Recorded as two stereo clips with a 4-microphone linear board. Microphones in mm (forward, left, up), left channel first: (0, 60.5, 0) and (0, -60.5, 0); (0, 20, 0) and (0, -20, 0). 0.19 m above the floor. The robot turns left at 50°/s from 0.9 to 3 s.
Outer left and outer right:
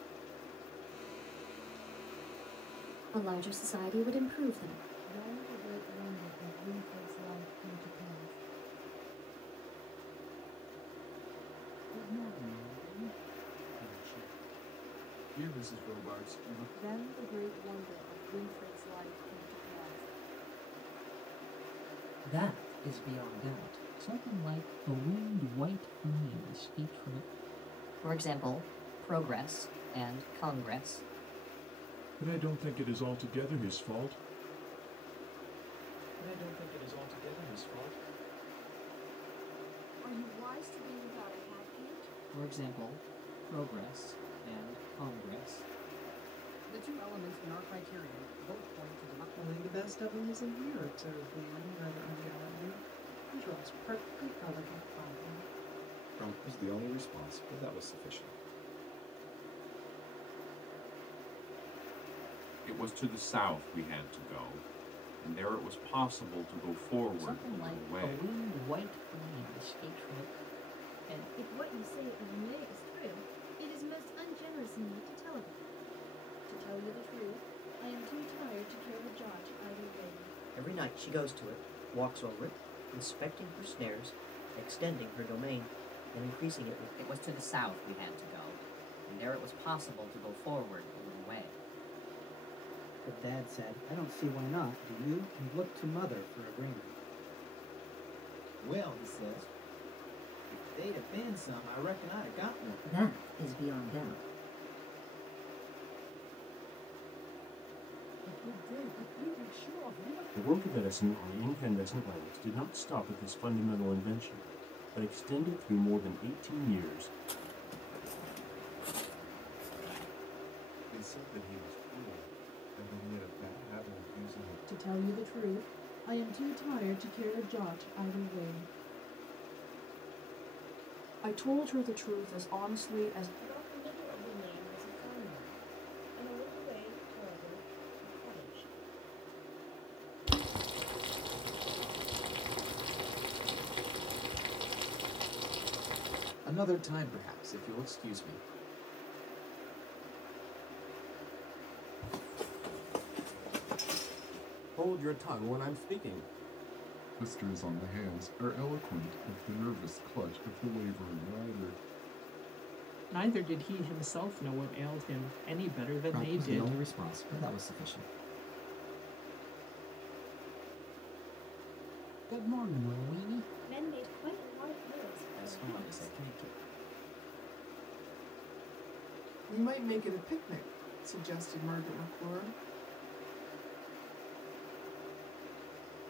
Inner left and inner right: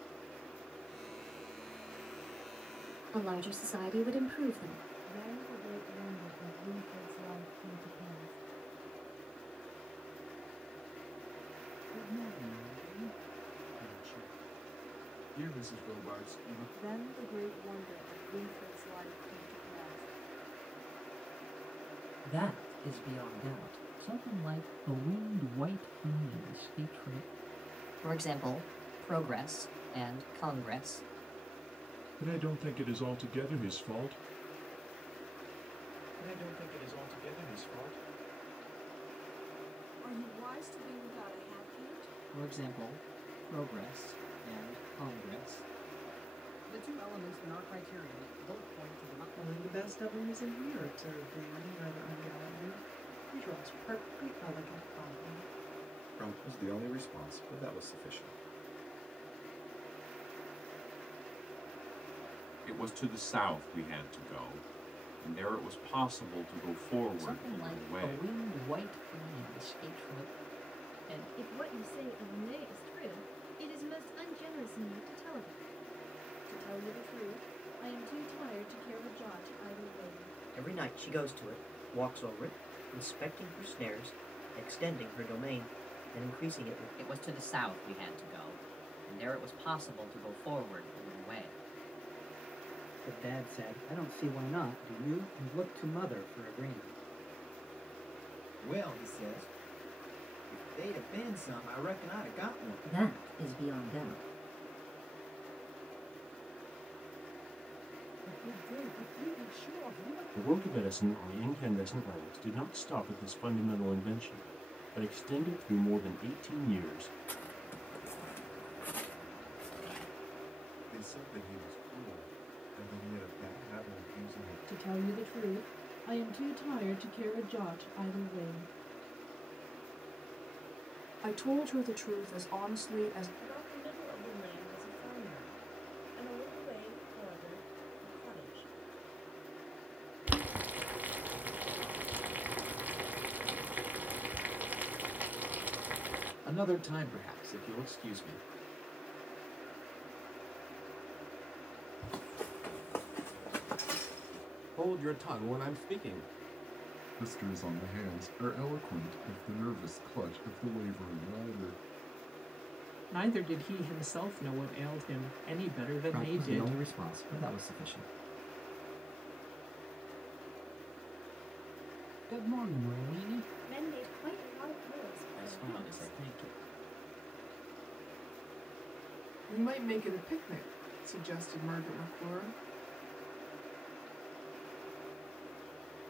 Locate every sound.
3.1 s a woman speaking: 20° right (ahead or behind), 1.1 m
5.1 s a woman speaking: 30° right (ahead or behind), 1.4 m
11.9 s a man speaking: 15° left (ahead or behind), 1.4 m
15.3 s a man speaking: 20° left (ahead or behind), 1.7 m
16.8 s a woman speaking: 15° right (ahead or behind), 1.2 m
22.2 s a woman speaking: 45° left (ahead or behind), 2.5 m
24.0 s a man speaking: 35° right (ahead or behind), 1.5 m
28.0 s a man speaking: 10° left (ahead or behind), 1.0 m
32.2 s a man speaking: 20° right (ahead or behind), 1.6 m
36.2 s a man speaking: 35° left (ahead or behind), 2 m
40.0 s a woman speaking: 10° right (ahead or behind), 1.4 m
42.3 s a man speaking: 30° left (ahead or behind), 2.5 m
46.7 s a man speaking: centre (ahead or behind), 1.0 m
49.4 s a woman speaking: 30° left (ahead or behind), 2.5 m
56.2 s a man speaking: 50° left (ahead or behind), 2.5 m
62.7 s a man speaking: 15° left (ahead or behind), 1.3 m
67.2 s a man speaking: 10° right (ahead or behind), 1.0 m
71.4 s a woman speaking: 25° left (ahead or behind), 2.5 m
76.5 s a woman speaking: 55° left (ahead or behind), 2.5 m
80.5 s a man speaking: 40° left (ahead or behind), 1.6 m
87.0 s a man speaking: 20° left (ahead or behind), 1.1 m
93.1 s a man speaking: 35° left (ahead or behind), 1.4 m
98.6 s a man speaking: 55° left (ahead or behind), 2.5 m
102.8 s a woman speaking: 25° left (ahead or behind), 2.5 m
108.2 s a woman speaking: 10° left (ahead or behind), 1.0 m
110.3 s a man speaking: 20° left (ahead or behind), 1.2 m
117.3 s footsteps: 45° left (ahead or behind), 0.9 m; by 120.1 s 20° left (ahead or behind), 1.4 m
120.9 s a man speaking: 50° left (ahead or behind), 2.5 m
124.7 s a woman speaking: 30° left (ahead or behind), 1.3 m
131.2 s a woman speaking: 10° left (ahead or behind), 1.6 m
133.4 s a woman speaking: 60° left (ahead or behind), 2.5 m
140.3 s boiling: 40° right (ahead or behind), 0.7 m
146.4 s a man speaking: 30° left (ahead or behind), 1.4 m
152.0 s running footsteps: 20° left (ahead or behind), 1.2 m; by 154.4 s 60° left (ahead or behind), 1.8 m
154.8 s a man speaking: 20° right (ahead or behind), 1.0 m
157.2 s a man speaking: 5° right (ahead or behind), 1.3 m
163.1 s a woman speaking: 5° left (ahead or behind), 1.4 m
166.1 s a man speaking: 30° right (ahead or behind), 1.6 m
172.3 s a man speaking: 30° right (ahead or behind), 1.1 m
173.6 s a woman speaking: 50° left (ahead or behind), 2.5 m
175.3 s a man speaking: 30° left (ahead or behind), 1.4 m
179.5 s a woman speaking: 30° left (ahead or behind), 1.7 m